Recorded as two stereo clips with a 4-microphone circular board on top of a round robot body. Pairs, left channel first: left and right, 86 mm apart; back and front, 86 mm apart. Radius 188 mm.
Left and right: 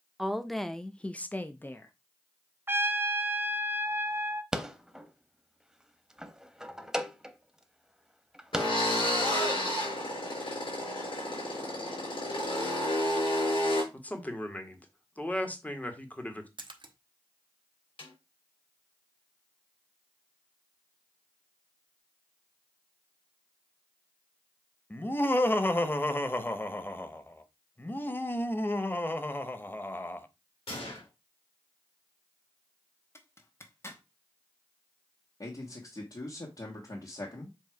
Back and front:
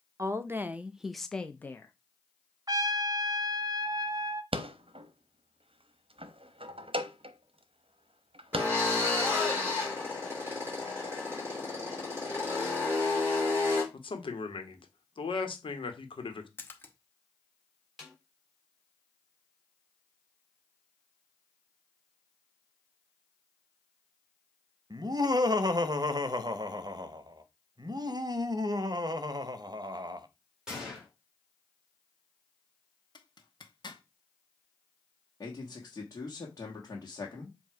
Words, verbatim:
All day he stayed there. But something remained. The last thing that he could have... eighteen sixty-two, September twenty-second.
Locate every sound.
0.2 s a woman speaking: 10° right, 1.0 m; by 1.9 s 135° left, 1.0 m
2.7 s a trumpet: 30° right, 0.9 m
4.5 s a rattle: 5° right, 0.7 m
8.5 s a drill: 65° left, 4.5 m
13.9 s a man speaking: 160° left, 1.5 m
16.6 s a splash: 115° right, 1.1 m
18.0 s a snare drum: 85° left, 4 m
24.9 s laughter: 25° left, 1.0 m
30.7 s a gunshot: 85° left, 3.5 m
33.1 s a zipper: 150° left, 1.2 m
35.4 s a man speaking: 125° left, 1.6 m